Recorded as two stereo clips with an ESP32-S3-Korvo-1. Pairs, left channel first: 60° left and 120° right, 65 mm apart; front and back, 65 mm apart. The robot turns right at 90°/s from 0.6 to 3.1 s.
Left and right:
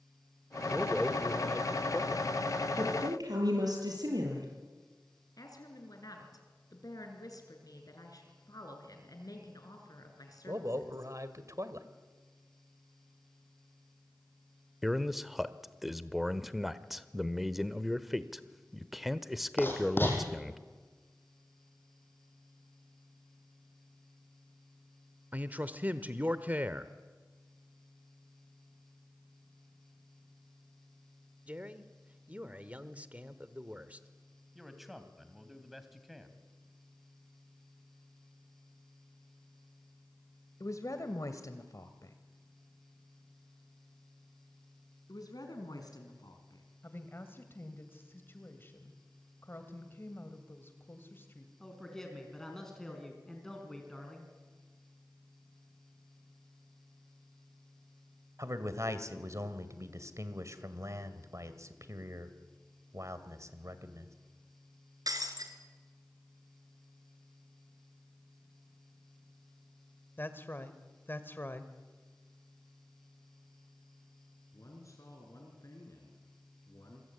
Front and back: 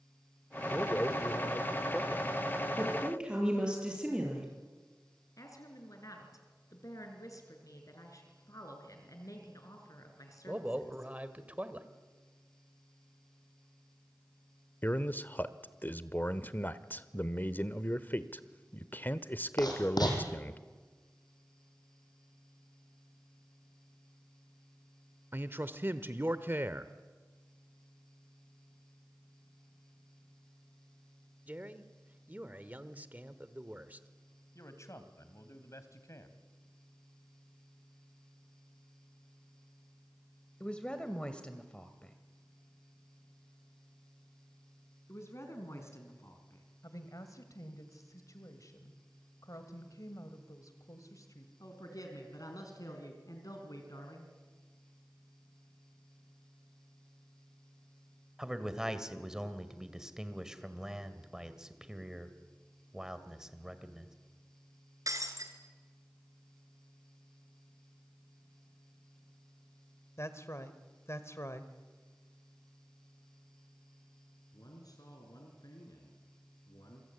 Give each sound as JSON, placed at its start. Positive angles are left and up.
{"t": 0.7, "sound": "a man speaking", "azimuth_deg": -40, "distance_m": 1.1}
{"t": 2.8, "sound": "a woman speaking", "azimuth_deg": -135, "distance_m": 8.5}
{"t": 5.4, "sound": "a woman speaking", "azimuth_deg": 30, "distance_m": 5.5}
{"t": 10.5, "sound": "a man speaking", "azimuth_deg": -120, "distance_m": 2.0}
{"t": 14.8, "sound": "a man speaking", "azimuth_deg": -35, "distance_m": 1.1}
{"t": 19.6, "sound": "writing", "azimuth_deg": 0, "distance_m": 5.5}
{"t": 25.3, "sound": "a man speaking", "azimuth_deg": -165, "distance_m": 0.9}
{"t": 31.5, "sound": "a man speaking", "azimuth_deg": -160, "distance_m": 1.4}
{"t": 34.5, "sound": "a man speaking", "azimuth_deg": -35, "distance_m": 3.0}
{"t": 40.6, "sound": "a woman speaking", "azimuth_deg": 70, "distance_m": 1.8}
{"t": 45.1, "sound": "a woman speaking", "azimuth_deg": 45, "distance_m": 4.5}
{"t": 46.8, "sound": "a woman speaking", "azimuth_deg": 10, "distance_m": 2.0}
{"t": 51.6, "sound": "a man speaking", "azimuth_deg": -25, "distance_m": 4.0}
{"t": 58.4, "sound": "a man speaking", "azimuth_deg": -100, "distance_m": 2.0}
{"t": 65.1, "sound": "breaking glass", "azimuth_deg": -145, "distance_m": 3.5}
{"t": 70.2, "sound": "a man speaking", "azimuth_deg": 15, "distance_m": 1.9}
{"t": 74.5, "sound": "a man speaking", "azimuth_deg": 20, "distance_m": 5.5}